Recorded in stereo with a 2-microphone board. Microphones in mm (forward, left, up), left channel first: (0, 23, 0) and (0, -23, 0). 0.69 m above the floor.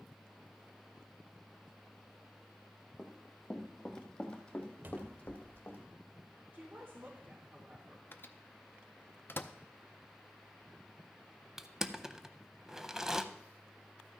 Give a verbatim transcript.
She was looked at, however.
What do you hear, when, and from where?
3.0 s running footsteps: 5° right (ahead or behind), 1.7 m; by 5.8 s 45° left (ahead or behind), 2 m
4.8 s a cupboard door: 45° right (ahead or behind), 0.6 m
6.5 s a woman speaking: 60° right (ahead or behind), 2.5 m
8.1 s a microwave: 45° left (ahead or behind), 0.5 m
11.6 s crushing: 10° right (ahead or behind), 0.5 m